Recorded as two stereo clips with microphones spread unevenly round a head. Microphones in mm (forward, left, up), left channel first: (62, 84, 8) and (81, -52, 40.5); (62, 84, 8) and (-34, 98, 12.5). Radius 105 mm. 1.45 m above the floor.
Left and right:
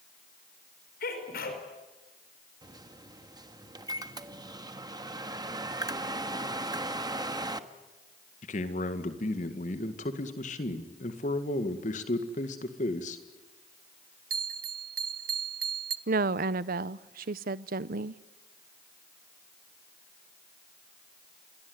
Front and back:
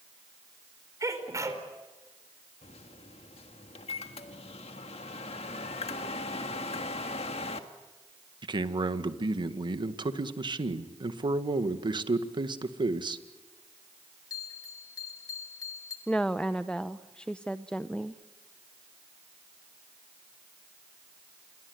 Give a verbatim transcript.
He came round obediently and took his machine, and for a moment they stood face to face. "No, Annabelle," she said gently.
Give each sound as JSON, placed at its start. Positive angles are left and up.
{"t": 1.0, "sound": "a sneeze", "azimuth_deg": 115, "distance_m": 5.0}
{"t": 2.6, "sound": "a microwave", "azimuth_deg": -30, "distance_m": 1.5}
{"t": 8.4, "sound": "a man speaking", "azimuth_deg": 135, "distance_m": 2.0}
{"t": 14.3, "sound": "a bell", "azimuth_deg": -75, "distance_m": 1.1}
{"t": 16.1, "sound": "a woman speaking", "azimuth_deg": -95, "distance_m": 0.5}